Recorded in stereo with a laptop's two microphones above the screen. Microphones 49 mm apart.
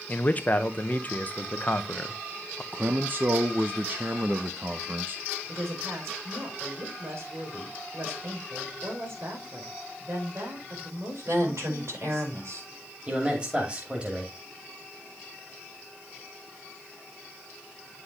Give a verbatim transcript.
In which battle Demetrius was the conqueror? Clemenceau was the chairman of the conference. It is a task not a whit less worthy, less painful, or less baffling than that of the most... Then turning to Aramis. You immense thus, pointedly.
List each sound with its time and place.
0.1 s a man speaking: 35° left (ahead or behind), 0.9 m
2.7 s a man speaking: 40° right (ahead or behind), 0.6 m
5.5 s a woman speaking: 60° right (ahead or behind), 3.5 m
11.2 s a woman speaking: 65° right (ahead or behind), 5.5 m
13.1 s a man speaking: 20° right (ahead or behind), 2.5 m